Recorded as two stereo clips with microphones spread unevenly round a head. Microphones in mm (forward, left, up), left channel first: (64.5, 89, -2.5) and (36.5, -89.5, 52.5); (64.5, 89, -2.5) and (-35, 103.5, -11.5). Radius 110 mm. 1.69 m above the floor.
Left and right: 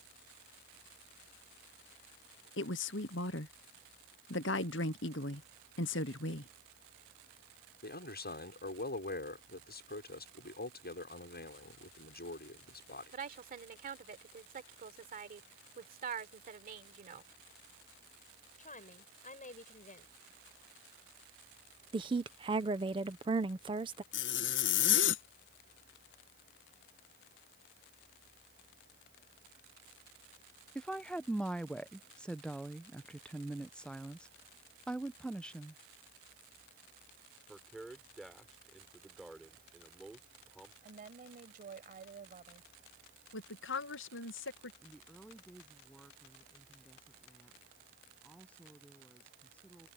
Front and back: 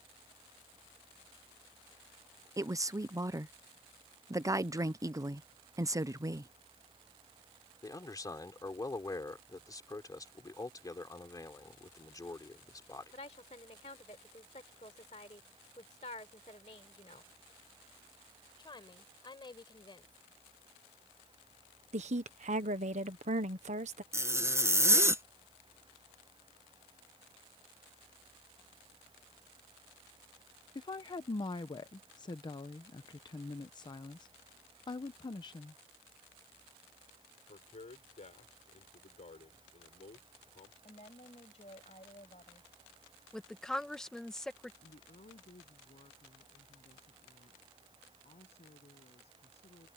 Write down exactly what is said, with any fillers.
It was sweet water. The guide drank eagerly, and so did we. The undersigned are well aware that this protest will be altogether unavailing with the majority of this body. But I shall send an account of it to the Psychical Society with stars instead of names, you know. Try me. I may be convinced. The heat aggravated a burning thirst. If I had my way, said Dolly after ten minutes' silence, I would punish him. Her carriage dashed into the garden in a most pump. And then they made joy either or other. With the congressman's secretary. In the early days of work on the incandescent lamp, also there was considerable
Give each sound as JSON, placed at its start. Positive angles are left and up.
{"t": 2.6, "sound": "a woman speaking", "azimuth_deg": 120}
{"t": 7.8, "sound": "a man speaking", "azimuth_deg": 45}
{"t": 13.1, "sound": "a woman speaking", "azimuth_deg": -60}
{"t": 18.6, "sound": "a woman speaking", "azimuth_deg": 30}
{"t": 21.9, "sound": "a woman speaking", "azimuth_deg": -165}
{"t": 24.1, "sound": "a zipper", "azimuth_deg": 110}
{"t": 30.8, "sound": "a woman speaking", "azimuth_deg": -20}
{"t": 37.5, "sound": "a man speaking", "azimuth_deg": -10}
{"t": 40.8, "sound": "a woman speaking", "azimuth_deg": -60}
{"t": 43.3, "sound": "a woman speaking", "azimuth_deg": 75}
{"t": 44.8, "sound": "a woman speaking", "azimuth_deg": -5}